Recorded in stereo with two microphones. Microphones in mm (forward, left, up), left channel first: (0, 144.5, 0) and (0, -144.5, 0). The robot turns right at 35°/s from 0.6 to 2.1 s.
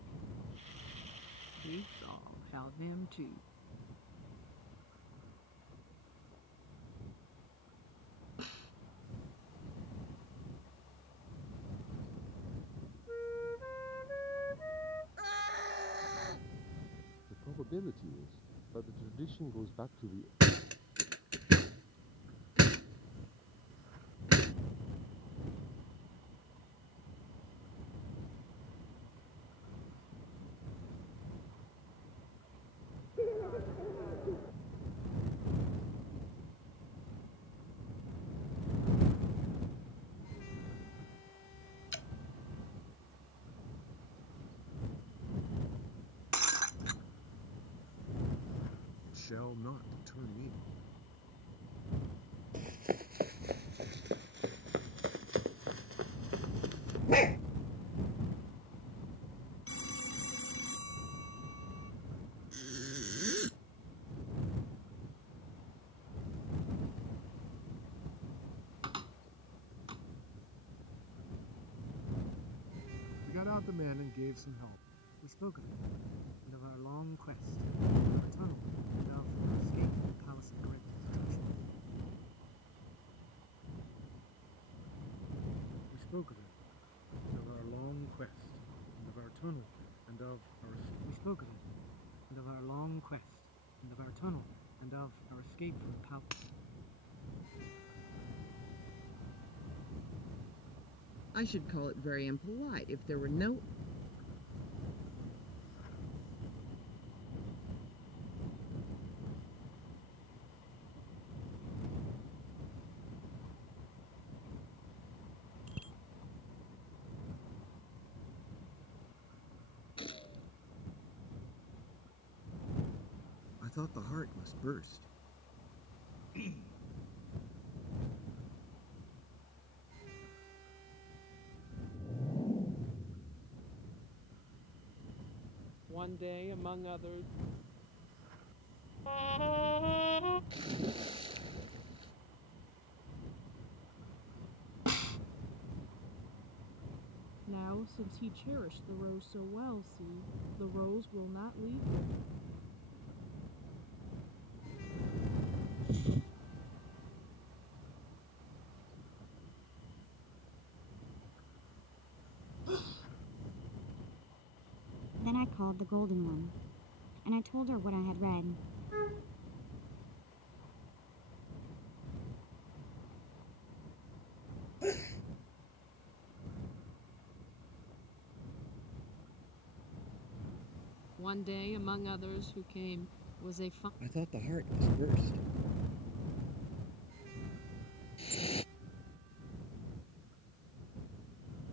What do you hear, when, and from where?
1.6 s a woman speaking: 60° left (ahead or behind); by 3.4 s 75° left (ahead or behind)
8.4 s a snare drum: 60° right (ahead or behind)
13.1 s a flute: 5° left (ahead or behind)
15.2 s a scream: 35° right (ahead or behind)
17.3 s a man speaking: 5° left (ahead or behind)
20.4 s a door slam: 55° right (ahead or behind)
33.2 s laughter: 10° left (ahead or behind)
41.9 s dripping: 45° left (ahead or behind)
46.3 s breaking glass: 85° right
49.0 s a man speaking: 60° left (ahead or behind)
52.5 s running footsteps: 25° right (ahead or behind); by 57.0 s 55° right (ahead or behind)
57.1 s a dog barking: 30° left (ahead or behind)
59.7 s a phone ringing: 50° left (ahead or behind)
62.5 s a zipper: 45° right (ahead or behind)
68.8 s a cupboard door: 20° right (ahead or behind)
73.3 s a man speaking: 80° right
75.2 s a man speaking: 80° left
85.9 s a man speaking: 50° left (ahead or behind)
91.1 s a man speaking: 85° left
96.3 s a dropped coin: 65° right (ahead or behind)
101.3 s a woman speaking: 35° left (ahead or behind)
115.7 s a bicycle bell: 55° right (ahead or behind)
120.0 s a gunshot: 20° left (ahead or behind)
123.6 s a man speaking: 10° left (ahead or behind)
126.3 s throat clearing: 65° left (ahead or behind)
131.7 s a whoosh: 15° left (ahead or behind)
135.9 s a woman speaking: 20° right (ahead or behind)
139.1 s a trumpet: 25° left (ahead or behind)
140.5 s a splash: 20° right (ahead or behind)
144.9 s a snare drum: 90° right
147.5 s a woman speaking: 70° right (ahead or behind)
155.8 s a thud: 45° right (ahead or behind)
162.7 s a sneeze: 75° right (ahead or behind)
165.2 s a woman speaking: 70° right (ahead or behind)
168.9 s a flute: 40° right (ahead or behind)
174.8 s a sneeze: 10° left (ahead or behind)
181.2 s a woman speaking: 20° left (ahead or behind)
184.0 s a man speaking: 30° right (ahead or behind)
188.2 s dripping: 20° left (ahead or behind)